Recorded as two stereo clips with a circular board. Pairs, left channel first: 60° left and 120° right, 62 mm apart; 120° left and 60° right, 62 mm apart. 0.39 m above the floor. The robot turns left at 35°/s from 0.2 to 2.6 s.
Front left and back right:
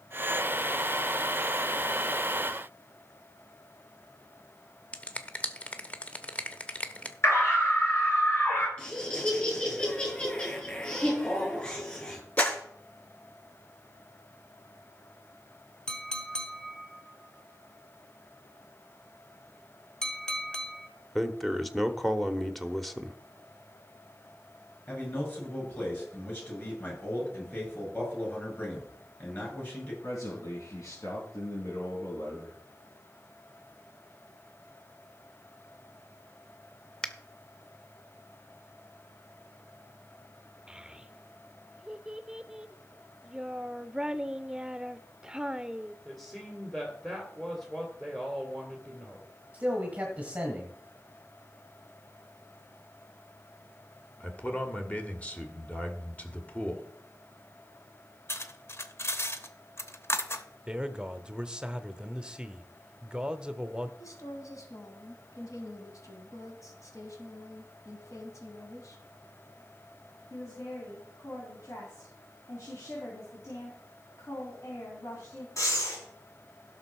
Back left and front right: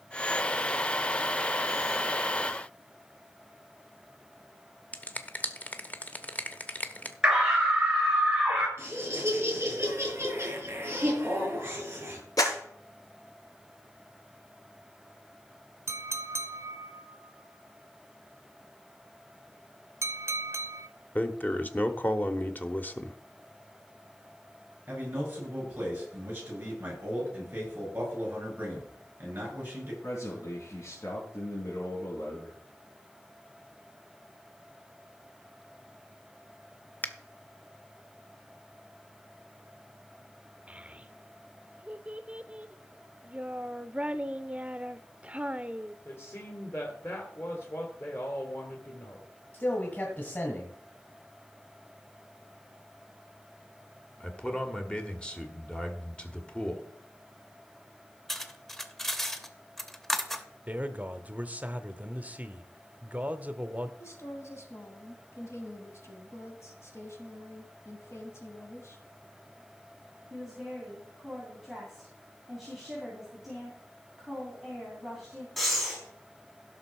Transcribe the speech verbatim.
I think there is no call on me to listen. Having no suitable place in which to leave my old and faithful buffalo hunter Brigham, and not wishing to... Presently, he stopped in the middle of a letter. You're running out of time. It seemed that that was what they all wanted to know. Still, we kept descending. I put on my bathing suit and dived into the pool. Their gods were sadder than the sea, gods of a want. The store was a small one, containing a mixture of goods, stationery, and faints and rubbish. He was very poorly dressed, and she shivered as the damp, cold air rushed in.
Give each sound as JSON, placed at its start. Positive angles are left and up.
{"t": 4.9, "sound": "a finger snap", "azimuth_deg": 95, "distance_m": 0.9}
{"t": 7.2, "sound": "a scream", "azimuth_deg": 15, "distance_m": 6.0}
{"t": 8.8, "sound": "laughter", "azimuth_deg": -10, "distance_m": 6.5}
{"t": 12.4, "sound": "a clap", "azimuth_deg": 125, "distance_m": 5.5}
{"t": 15.9, "sound": "a clink", "azimuth_deg": -20, "distance_m": 1.1}
{"t": 21.1, "sound": "a man speaking", "azimuth_deg": 145, "distance_m": 0.9}
{"t": 24.9, "sound": "a man speaking", "azimuth_deg": 0, "distance_m": 7.0}
{"t": 30.0, "sound": "a man speaking", "azimuth_deg": 90, "distance_m": 4.0}
{"t": 37.0, "sound": "a finger snap", "azimuth_deg": 120, "distance_m": 0.8}
{"t": 40.7, "sound": "a child speaking", "azimuth_deg": -60, "distance_m": 0.6}
{"t": 46.0, "sound": "a man speaking", "azimuth_deg": 145, "distance_m": 1.6}
{"t": 49.5, "sound": "a man speaking", "azimuth_deg": 175, "distance_m": 1.8}
{"t": 54.2, "sound": "a man speaking", "azimuth_deg": 70, "distance_m": 1.5}
{"t": 58.3, "sound": "cutlery clinking", "azimuth_deg": 35, "distance_m": 0.9}
{"t": 60.7, "sound": "a man speaking", "azimuth_deg": -60, "distance_m": 0.8}
{"t": 64.0, "sound": "a woman speaking", "azimuth_deg": 80, "distance_m": 2.5}
{"t": 70.3, "sound": "a woman speaking", "azimuth_deg": 30, "distance_m": 3.5}
{"t": 75.6, "sound": "breathing", "azimuth_deg": 30, "distance_m": 3.5}